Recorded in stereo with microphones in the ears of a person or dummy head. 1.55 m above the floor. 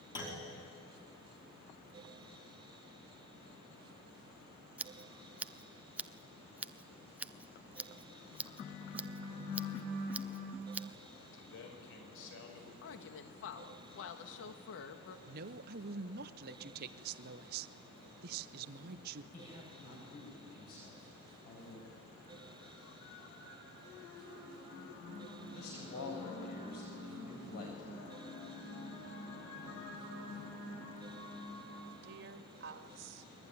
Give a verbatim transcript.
Argument followed while the chauffeur... No, I will not let you take this, Lois. This is my duty. Mister Waller appears in flight. Dear Alice,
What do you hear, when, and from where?
0.1 s a clunk: 25° left (ahead or behind), 4.5 m
4.8 s scissors: 10° right (ahead or behind), 0.6 m
11.2 s a man speaking: 70° left (ahead or behind), 6 m
12.8 s a woman speaking: 70° left (ahead or behind), 1.5 m
15.3 s a woman speaking: 55° right (ahead or behind), 1.1 m
19.3 s a man speaking: 55° left (ahead or behind), 9 m
25.5 s a man speaking: 60° left (ahead or behind), 7.5 m
32.0 s a woman speaking: 65° right (ahead or behind), 2.0 m